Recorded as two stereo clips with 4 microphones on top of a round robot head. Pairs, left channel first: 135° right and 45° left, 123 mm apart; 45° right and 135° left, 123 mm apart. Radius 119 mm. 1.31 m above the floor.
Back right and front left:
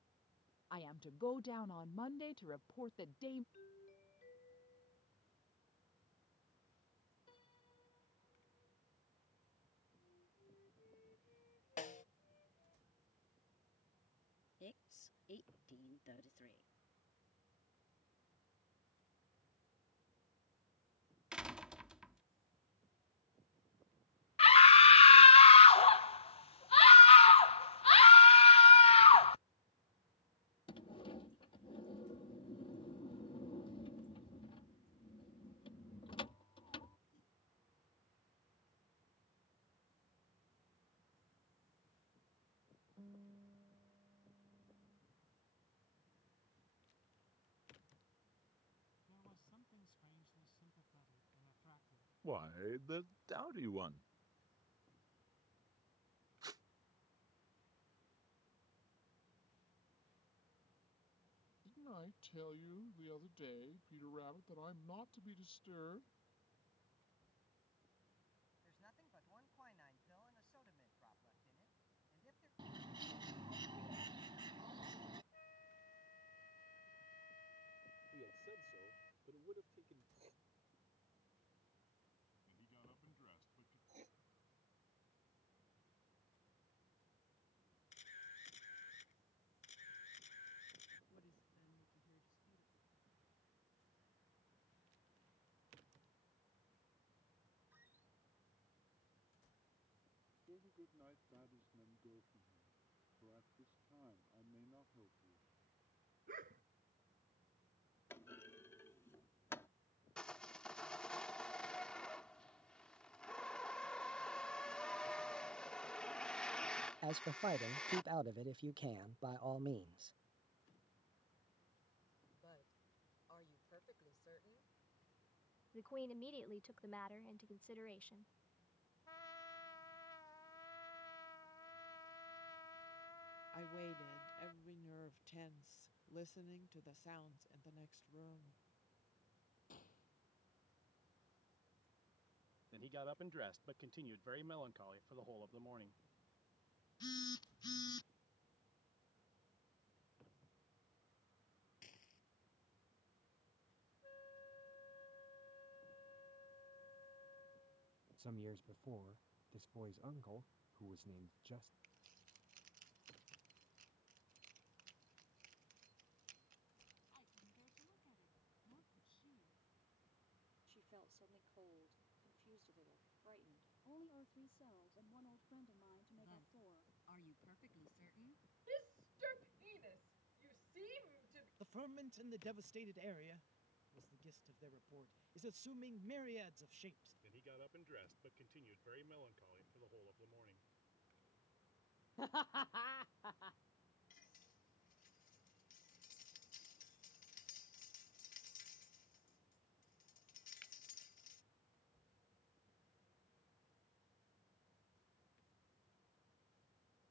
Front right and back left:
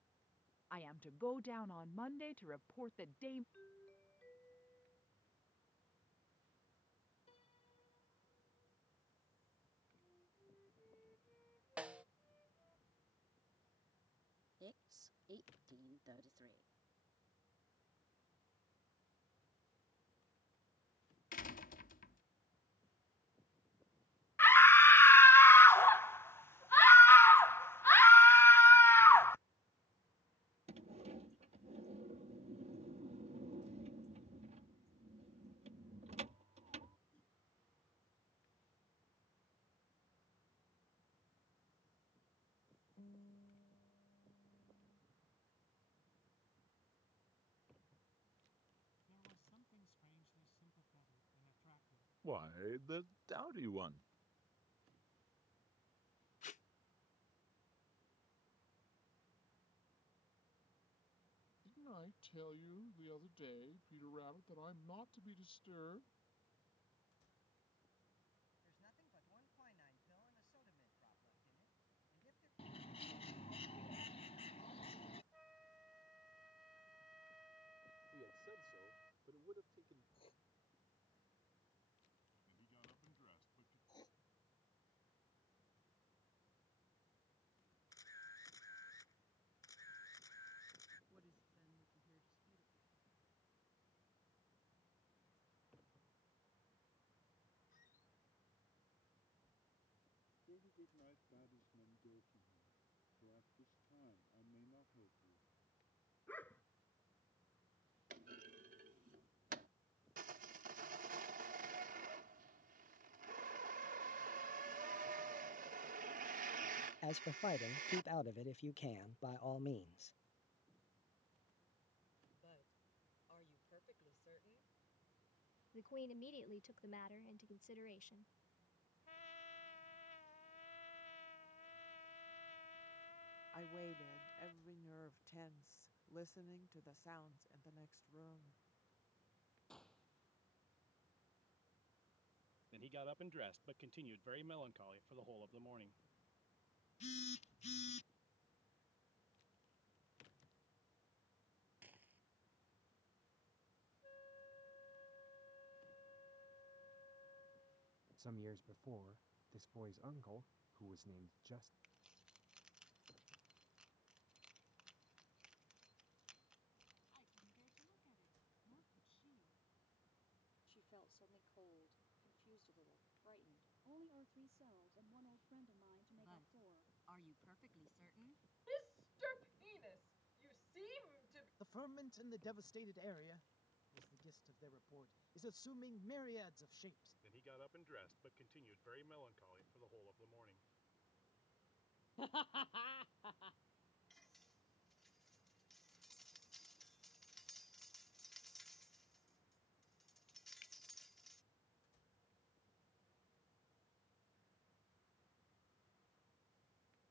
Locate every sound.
0.7 s a woman speaking: 115° right
3.5 s a doorbell: 120° right
7.3 s a piano: 85° right
10.0 s a flute: 125° right
11.8 s a snare drum: 140° right
14.6 s a woman speaking: 160° right
21.3 s a door slam: 40° right
24.4 s a scream: 110° right
30.7 s a sliding door: 175° left
37.1 s a whoosh: 125° right
43.0 s a guitar: 15° right
49.1 s a man speaking: 85° right
52.2 s a man speaking: 90° left
56.4 s tape being pulled: 20° right
61.6 s a man speaking: 90° right
68.6 s a man speaking: 55° right
72.6 s a bird: 5° right
75.3 s a flute: 135° right
78.1 s a man speaking: 80° left
80.1 s writing: 5° left
82.5 s a man speaking: 90° right
83.9 s writing: 15° left
87.9 s a camera shutter: 105° right
91.1 s a woman speaking: 140° right
97.7 s a squeak: 30° right
100.5 s a man speaking: 35° right
106.3 s a dog barking: 35° left
108.1 s a clunk: 150° left
110.2 s sawing: 140° left
117.0 s a man speaking: 10° right
122.3 s a woman speaking: 75° right
125.7 s a woman speaking: 55° right
129.1 s a trumpet: 75° right
133.5 s a woman speaking: 115° right
139.7 s a gunshot: 130° right
142.7 s a man speaking: 100° left
147.0 s a phone buzzing: 80° right
151.8 s dishes clattering: 145° right
154.0 s a flute: 90° right
158.2 s a man speaking: 85° left
161.8 s keys jangling: 55° left
167.1 s a woman speaking: 90° right
170.7 s a woman speaking: 5° left
173.8 s a woman speaking: 175° left
176.2 s a woman speaking: 135° right
178.7 s a shout: 50° left
181.6 s a man speaking: 15° left
187.2 s a man speaking: 40° left
192.2 s laughter: 80° right
194.1 s cutlery clinking: 130° right
200.6 s a finger snap: 55° right